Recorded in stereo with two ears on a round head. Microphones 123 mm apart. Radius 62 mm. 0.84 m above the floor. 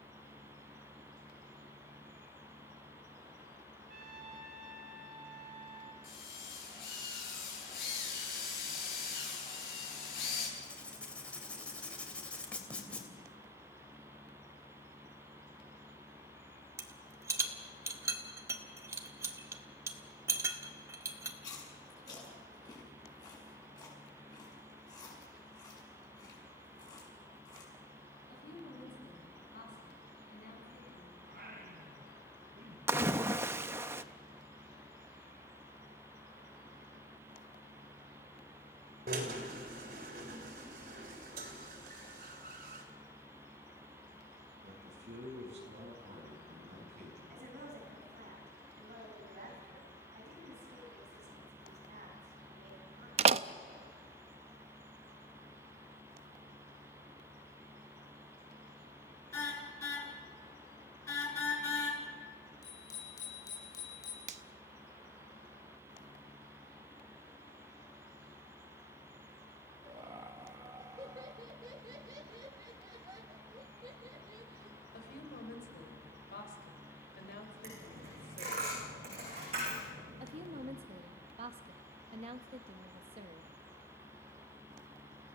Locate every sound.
3.9 s a trumpet: 60° right (ahead or behind), 2.5 m
6.0 s a drill: 75° left (ahead or behind), 9 m
10.6 s writing: 10° left (ahead or behind), 3 m
16.8 s a rattle: 20° right (ahead or behind), 1.7 m
21.4 s chewing: 25° left (ahead or behind), 6.5 m
28.3 s a woman speaking: 70° left (ahead or behind), 7.5 m
31.2 s singing: 70° right (ahead or behind), 5 m
32.9 s a splash: 15° right (ahead or behind), 0.6 m
39.1 s a drill: 75° right (ahead or behind), 3.5 m
44.6 s a man speaking: 50° right (ahead or behind), 6.5 m
47.3 s a woman speaking: 50° right (ahead or behind), 7 m
53.2 s a door slam: 45° right (ahead or behind), 0.5 m
59.3 s a car horn: 20° left (ahead or behind), 6 m
62.6 s a bicycle bell: 25° left (ahead or behind), 7 m
64.3 s a finger snap: 55° right (ahead or behind), 0.9 m
69.8 s laughter: 25° right (ahead or behind), 0.9 m
74.9 s a woman speaking: 80° left, 4 m
77.6 s a dropped coin: 45° right (ahead or behind), 8.5 m
80.2 s a woman speaking: 45° right (ahead or behind), 1.0 m